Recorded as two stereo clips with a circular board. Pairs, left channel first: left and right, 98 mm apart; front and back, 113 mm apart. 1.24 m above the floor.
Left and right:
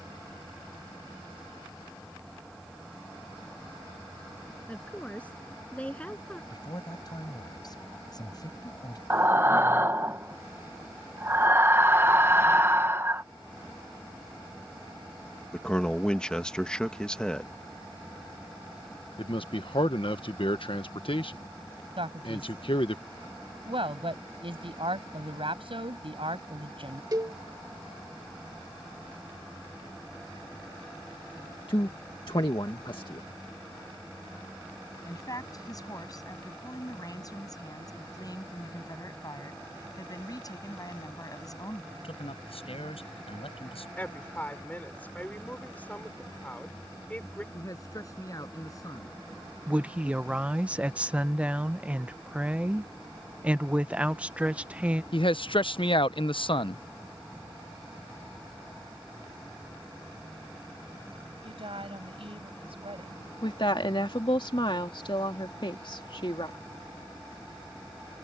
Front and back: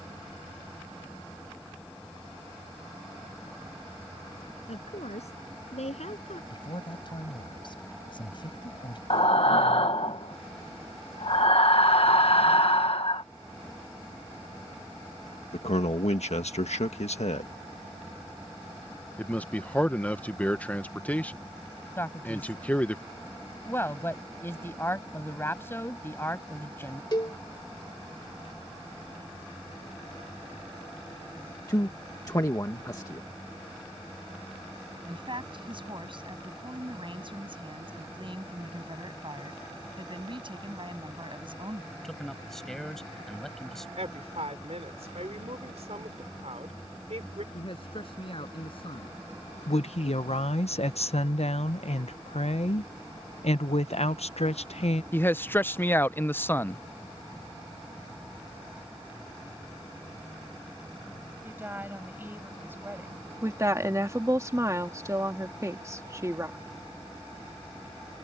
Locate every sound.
4.7 s a woman speaking: 15° left
6.5 s a man speaking: 45° left
9.1 s breathing: 25° right
15.5 s a man speaking: 10° left
19.2 s a man speaking: 75° left
22.0 s a man speaking: 70° right
27.1 s a cowbell: 45° right
31.7 s a man speaking: 60° left
35.1 s a woman speaking: 140° left
41.9 s a man speaking: 85° left
44.0 s a woman speaking: 160° left
47.5 s a man speaking: 40° left
49.7 s a woman speaking: 15° right
55.1 s a man speaking: 70° left
61.4 s a woman speaking: 110° right
63.4 s a woman speaking: 120° left